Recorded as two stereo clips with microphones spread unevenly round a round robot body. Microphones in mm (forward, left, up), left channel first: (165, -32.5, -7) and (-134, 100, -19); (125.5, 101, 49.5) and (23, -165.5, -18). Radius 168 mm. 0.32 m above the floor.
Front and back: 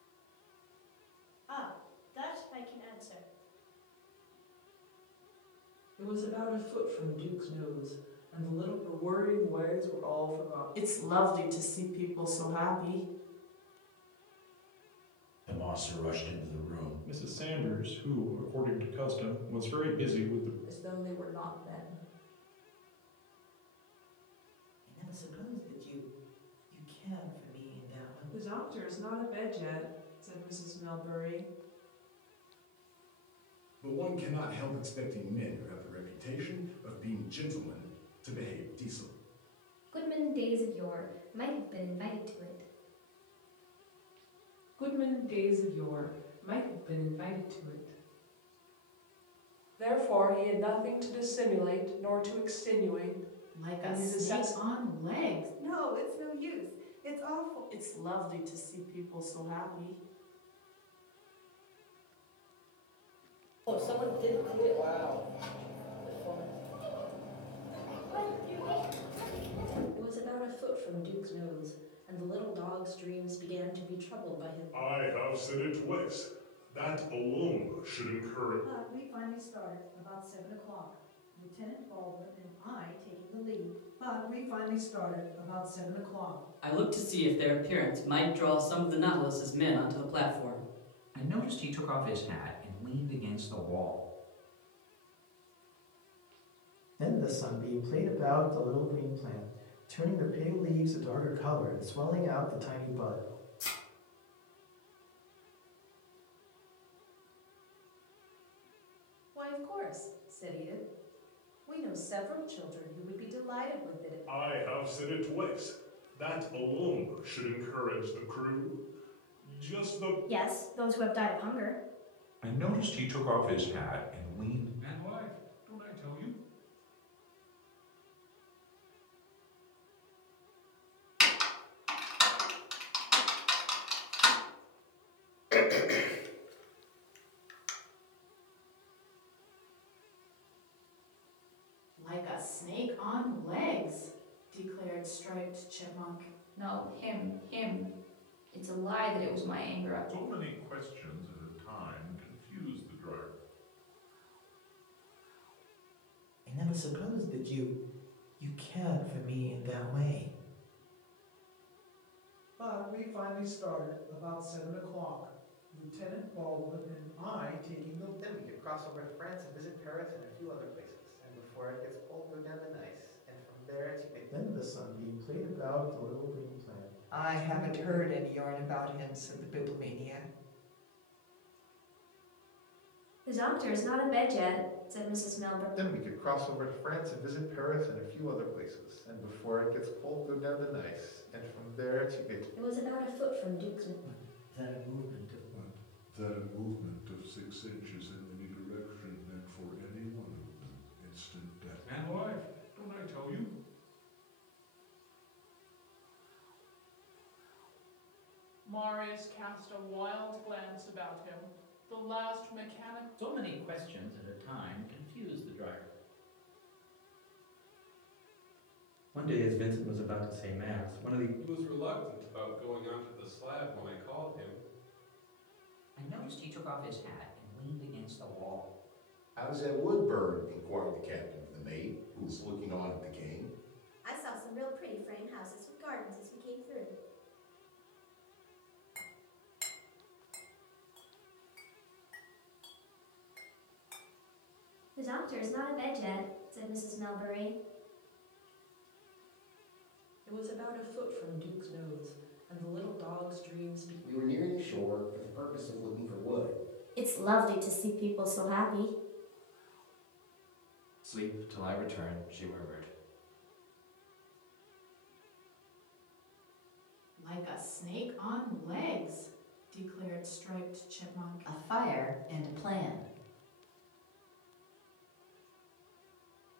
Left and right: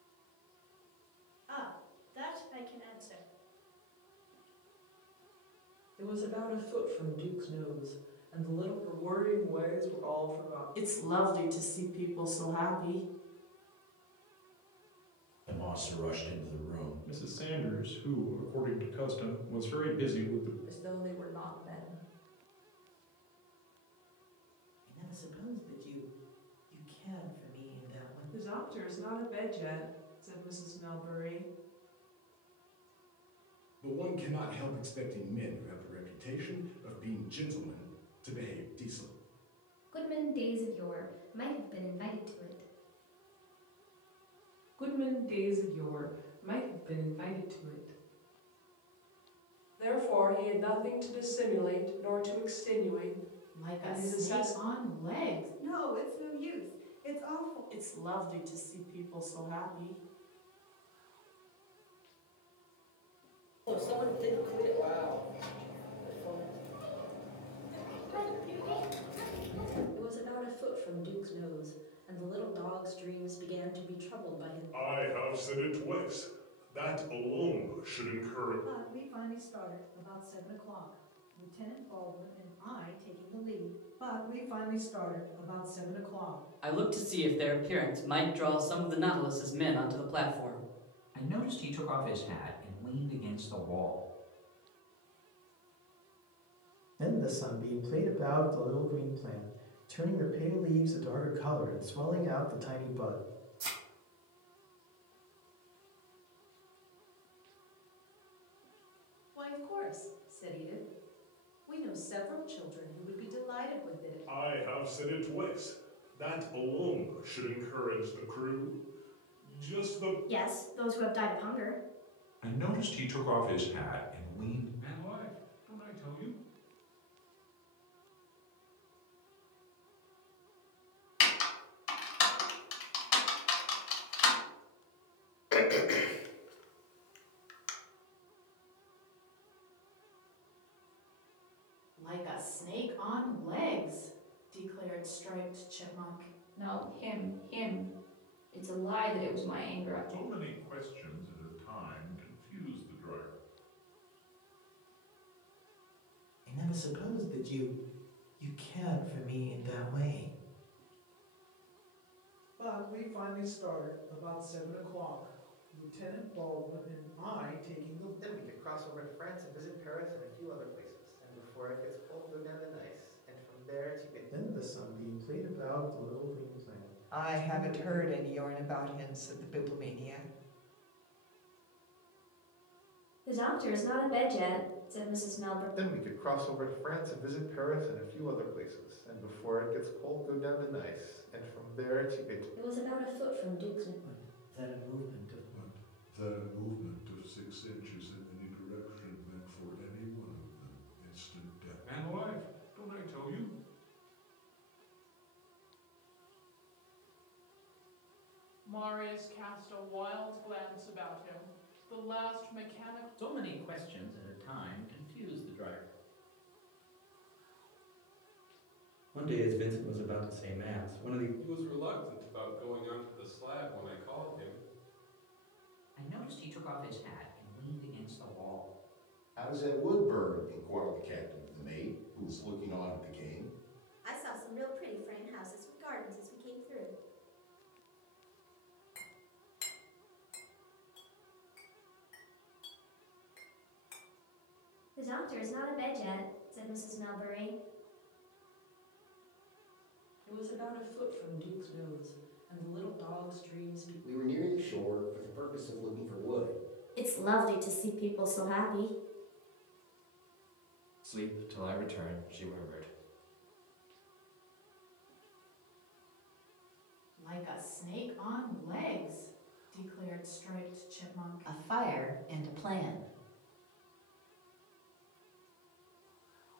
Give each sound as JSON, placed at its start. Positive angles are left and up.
{"t": 1.5, "sound": "a woman speaking", "azimuth_deg": -90, "distance_m": 1.2}
{"t": 6.0, "sound": "a woman speaking", "azimuth_deg": -50, "distance_m": 1.9}
{"t": 8.8, "sound": "a woman speaking", "azimuth_deg": -75, "distance_m": 1.3}
{"t": 10.8, "sound": "a woman speaking", "azimuth_deg": -15, "distance_m": 1.6}
{"t": 15.5, "sound": "a man speaking", "azimuth_deg": -55, "distance_m": 1.7}
{"t": 17.1, "sound": "a man speaking", "azimuth_deg": 110, "distance_m": 0.9}
{"t": 20.6, "sound": "a woman speaking", "azimuth_deg": -140, "distance_m": 1.0}
{"t": 24.9, "sound": "a man speaking", "azimuth_deg": 15, "distance_m": 1.6}
{"t": 28.3, "sound": "a woman speaking", "azimuth_deg": -145, "distance_m": 1.5}
{"t": 33.8, "sound": "a man speaking", "azimuth_deg": -95, "distance_m": 1.5}
{"t": 39.9, "sound": "a woman speaking", "azimuth_deg": 125, "distance_m": 1.2}
{"t": 44.8, "sound": "a woman speaking", "azimuth_deg": -75, "distance_m": 1.5}
{"t": 49.8, "sound": "a woman speaking", "azimuth_deg": 70, "distance_m": 1.4}
{"t": 53.5, "sound": "a woman speaking", "azimuth_deg": 110, "distance_m": 1.8}
{"t": 55.6, "sound": "a woman speaking", "azimuth_deg": 105, "distance_m": 1.6}
{"t": 57.7, "sound": "a woman speaking", "azimuth_deg": -55, "distance_m": 2.0}
{"t": 63.7, "sound": "a microwave", "azimuth_deg": 35, "distance_m": 0.9}
{"t": 70.0, "sound": "a woman speaking", "azimuth_deg": -140, "distance_m": 1.0}
{"t": 74.7, "sound": "a man speaking", "azimuth_deg": -40, "distance_m": 1.5}
{"t": 78.6, "sound": "a woman speaking", "azimuth_deg": -60, "distance_m": 1.7}
{"t": 84.0, "sound": "a woman speaking", "azimuth_deg": -40, "distance_m": 1.9}
{"t": 86.6, "sound": "a man speaking", "azimuth_deg": -40, "distance_m": 1.1}
{"t": 91.1, "sound": "a man speaking", "azimuth_deg": 115, "distance_m": 1.9}
{"t": 97.0, "sound": "a man speaking", "azimuth_deg": -45, "distance_m": 1.9}
{"t": 103.6, "sound": "a thud", "azimuth_deg": -75, "distance_m": 1.3}
{"t": 109.3, "sound": "a woman speaking", "azimuth_deg": 80, "distance_m": 1.2}
{"t": 114.3, "sound": "a man speaking", "azimuth_deg": -125, "distance_m": 1.0}
{"t": 120.3, "sound": "a woman speaking", "azimuth_deg": 55, "distance_m": 0.9}
{"t": 122.4, "sound": "a man speaking", "azimuth_deg": 75, "distance_m": 1.1}
{"t": 124.8, "sound": "a man speaking", "azimuth_deg": 110, "distance_m": 1.2}
{"t": 131.2, "sound": "typing on a keyboard", "azimuth_deg": 70, "distance_m": 1.0}
{"t": 135.5, "sound": "throat clearing", "azimuth_deg": 30, "distance_m": 0.7}
{"t": 142.0, "sound": "a woman speaking", "azimuth_deg": -45, "distance_m": 1.4}
{"t": 146.6, "sound": "a woman speaking", "azimuth_deg": 145, "distance_m": 1.3}
{"t": 150.1, "sound": "a man speaking", "azimuth_deg": 115, "distance_m": 1.9}
{"t": 156.5, "sound": "a man speaking", "azimuth_deg": 75, "distance_m": 1.3}
{"t": 162.6, "sound": "a woman speaking", "azimuth_deg": -120, "distance_m": 1.1}
{"t": 168.2, "sound": "a man speaking", "azimuth_deg": -135, "distance_m": 1.1}
{"t": 174.3, "sound": "a man speaking", "azimuth_deg": -130, "distance_m": 1.1}
{"t": 177.1, "sound": "a woman speaking", "azimuth_deg": -30, "distance_m": 1.3}
{"t": 183.3, "sound": "a woman speaking", "azimuth_deg": 150, "distance_m": 1.0}
{"t": 185.8, "sound": "a man speaking", "azimuth_deg": -40, "distance_m": 0.9}
{"t": 192.6, "sound": "a woman speaking", "azimuth_deg": -115, "distance_m": 0.9}
{"t": 194.0, "sound": "a man speaking", "azimuth_deg": -50, "distance_m": 1.8}
{"t": 195.5, "sound": "a man speaking", "azimuth_deg": 75, "distance_m": 1.3}
{"t": 201.8, "sound": "a man speaking", "azimuth_deg": -35, "distance_m": 1.2}
{"t": 208.7, "sound": "a woman speaking", "azimuth_deg": 120, "distance_m": 1.5}
{"t": 213.2, "sound": "a man speaking", "azimuth_deg": 150, "distance_m": 0.8}
{"t": 219.1, "sound": "a man speaking", "azimuth_deg": -120, "distance_m": 1.0}
{"t": 221.4, "sound": "a man speaking", "azimuth_deg": -130, "distance_m": 1.3}
{"t": 226.0, "sound": "a man speaking", "azimuth_deg": 90, "distance_m": 1.6}
{"t": 229.4, "sound": "a man speaking", "azimuth_deg": 130, "distance_m": 1.8}
{"t": 234.0, "sound": "a woman speaking", "azimuth_deg": -110, "distance_m": 1.1}
{"t": 238.9, "sound": "a clink", "azimuth_deg": 65, "distance_m": 1.3}
{"t": 245.0, "sound": "a woman speaking", "azimuth_deg": 145, "distance_m": 1.9}
{"t": 250.3, "sound": "a woman speaking", "azimuth_deg": 85, "distance_m": 1.9}
{"t": 254.0, "sound": "a man speaking", "azimuth_deg": -100, "distance_m": 1.0}
{"t": 257.0, "sound": "a woman speaking", "azimuth_deg": 110, "distance_m": 0.9}
{"t": 261.0, "sound": "a man speaking", "azimuth_deg": -75, "distance_m": 1.8}
{"t": 267.2, "sound": "a woman speaking", "azimuth_deg": 140, "distance_m": 1.9}
{"t": 271.4, "sound": "a woman speaking", "azimuth_deg": -65, "distance_m": 1.5}